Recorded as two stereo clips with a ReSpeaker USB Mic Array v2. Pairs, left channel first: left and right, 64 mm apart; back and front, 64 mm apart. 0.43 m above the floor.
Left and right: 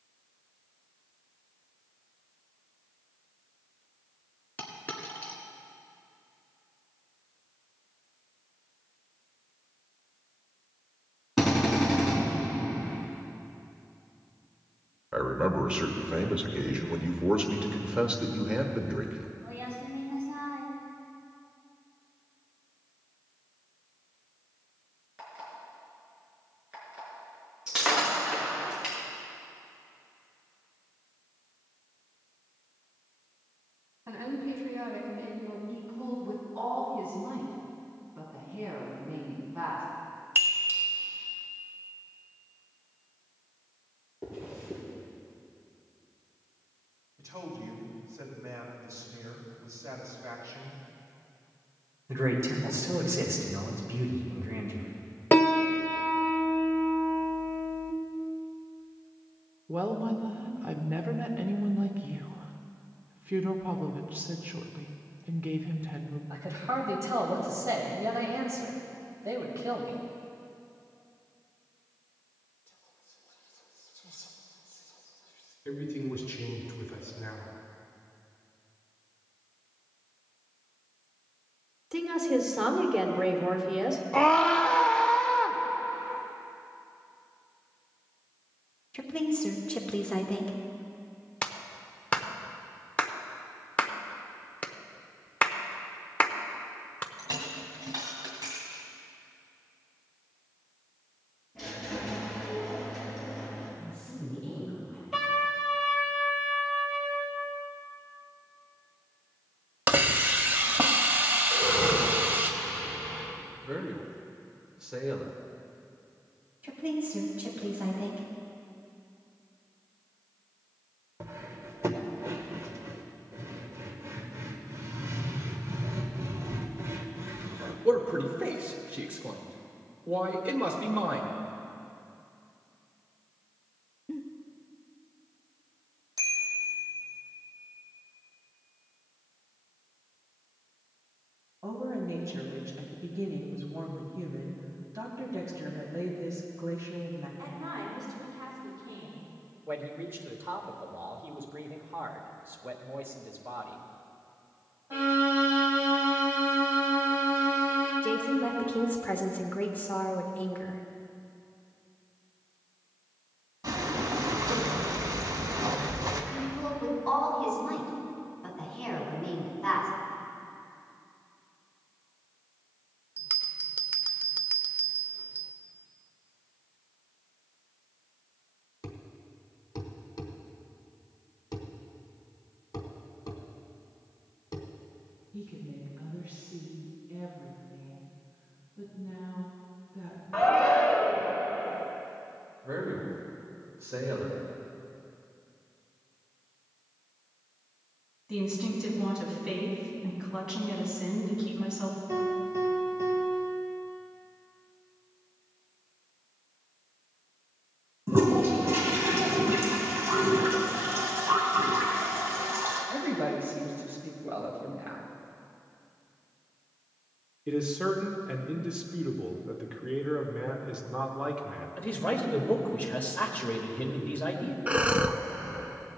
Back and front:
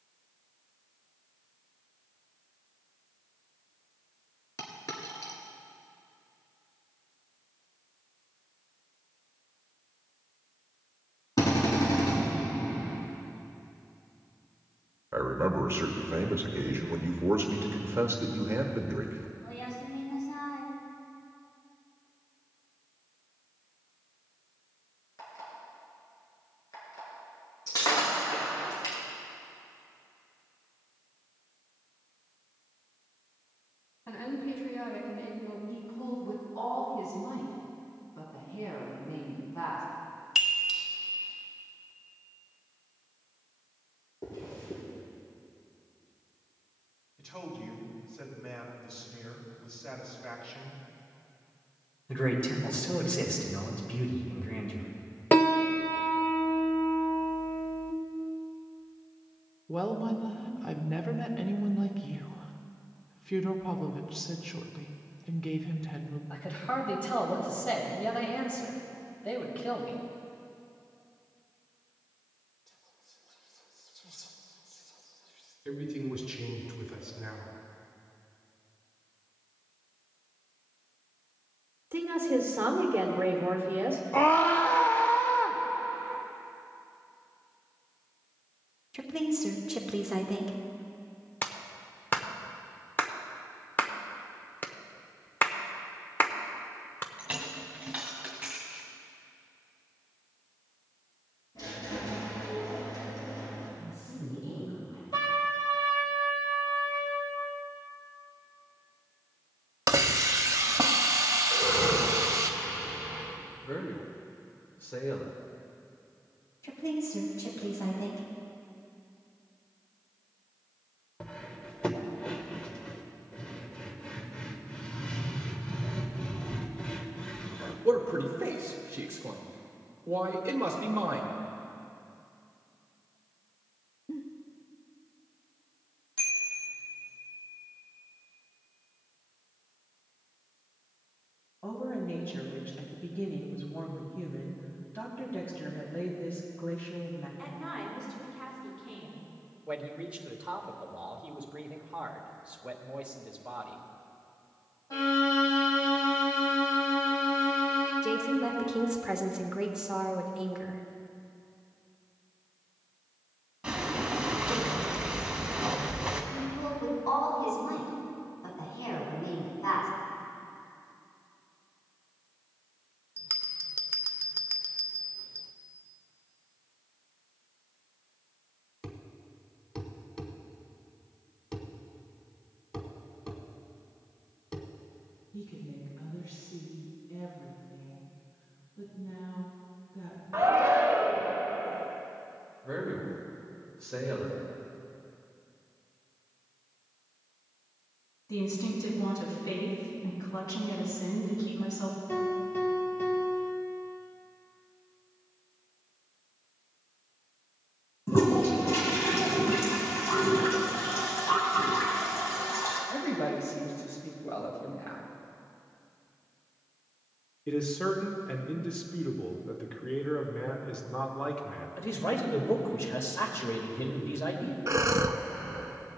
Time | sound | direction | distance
4.6 | a dropped coin | 155° left | 1.7 m
11.4 | a drill | straight behind | 4 m
15.1 | a man speaking | 20° right | 1.1 m
19.4 | a woman speaking | 135° right | 3 m
25.2 | an alarm clock | 160° right | 4.5 m
27.7 | breaking glass | 170° right | 5 m
34.1 | a woman speaking | 130° right | 2.5 m
35.7 | a woman speaking | 150° right | 5 m
40.4 | a chime | 80° right | 1.5 m
44.2 | a zipper | 165° right | 4.5 m
47.2 | a man speaking | 100° right | 2.5 m
52.1 | a man speaking | 115° right | 1.9 m
55.3 | a piano | 130° left | 0.7 m
59.7 | a woman speaking | 105° right | 0.9 m
66.3 | a man speaking | 115° right | 2 m
72.7 | whispering | 100° left | 0.9 m
75.7 | a man speaking | 70° left | 1.8 m
81.9 | a woman speaking | 10° right | 1.2 m
84.1 | a scream | 155° left | 0.9 m
88.9 | a woman speaking | 65° left | 1.1 m
91.4 | a clap | 145° left | 0.6 m
97.2 | a dropped coin | 75° right | 2.5 m
101.5 | a squeak | straight behind | 4.5 m
103.8 | a woman speaking | 165° left | 4.5 m
105.1 | a trumpet | 175° right | 2.5 m
109.9 | a hiss | 35° right | 0.8 m
111.5 | breathing | 155° right | 4 m
113.6 | a man speaking | 160° right | 1.5 m
116.6 | a woman speaking | 150° right | 3 m
121.2 | cutlery clinking | 110° right | 0.9 m
127.8 | a man speaking | 40° right | 1.1 m
134.1 | a giggle | 170° left | 1.5 m
136.2 | a chime | 105° right | 3 m
141.6 | a woman speaking | 120° right | 2.5 m
147.4 | a woman speaking | 100° right | 3.5 m
149.7 | a man speaking | 60° right | 1.1 m
154.9 | a violin | 145° right | 4 m
158.0 | a woman speaking | 65° left | 1.0 m
163.6 | breathing | 75° right | 1.0 m
166.3 | a woman speaking | 165° left | 4 m
173.2 | a bell | 40° right | 0.6 m
178.8 | a thud | 100° left | 1.1 m
185.3 | a woman speaking | 155° right | 4.5 m
190.3 | a shout | 20° left | 1.4 m
192.6 | a man speaking | 105° right | 2 m
198.3 | a woman speaking | 165° right | 4 m
202.1 | a piano | 130° right | 2 m
208.1 | a toilet flushing | 135° right | 2 m
212.9 | a woman speaking | 140° right | 2 m
217.5 | a man speaking | 135° right | 1.2 m
221.8 | a man speaking | 150° left | 1.4 m
224.7 | breathing | 25° right | 0.6 m